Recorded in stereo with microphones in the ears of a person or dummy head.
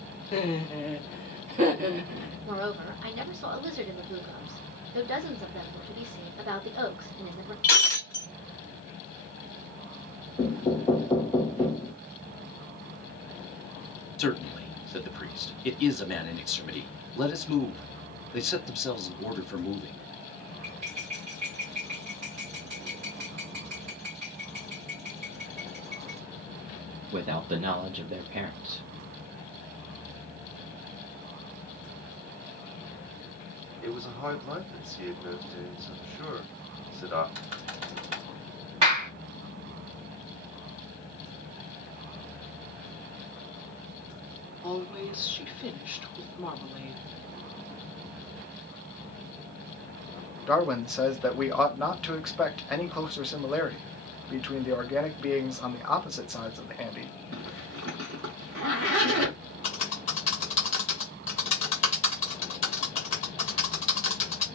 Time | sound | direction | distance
0.3 | laughter | 35° left (ahead or behind) | 0.6 m
2.5 | a woman speaking | 70° right (ahead or behind) | 1.0 m
7.6 | breaking glass | 15° left (ahead or behind) | 0.9 m
10.4 | knocking | 10° left (ahead or behind) | 0.6 m
14.2 | a man speaking | 15° left (ahead or behind) | 1.0 m
20.6 | cutlery clinking | 50° right (ahead or behind) | 0.9 m
27.1 | a man speaking | 40° right (ahead or behind) | 0.5 m
33.8 | a man speaking | 15° right (ahead or behind) | 0.9 m
37.4 | typing on a keyboard | 45° right (ahead or behind) | 0.9 m
38.8 | a clap | 40° right (ahead or behind) | 0.6 m
44.6 | a woman speaking | 5° left (ahead or behind) | 0.8 m
50.5 | a man speaking | 5° right (ahead or behind) | 0.7 m
57.3 | a zipper | 70° right (ahead or behind) | 0.9 m
59.6 | typing on a keyboard | 40° left (ahead or behind) | 0.6 m